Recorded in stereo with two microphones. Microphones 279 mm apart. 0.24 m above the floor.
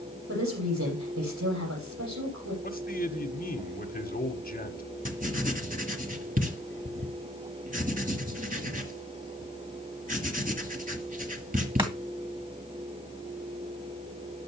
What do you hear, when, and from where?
0.3 s a woman speaking: 80° right, 7.5 m
2.6 s a man speaking: 35° left (ahead or behind), 1.6 m
5.0 s writing: 30° right (ahead or behind), 1.5 m
11.8 s chopping: 15° right (ahead or behind), 1.6 m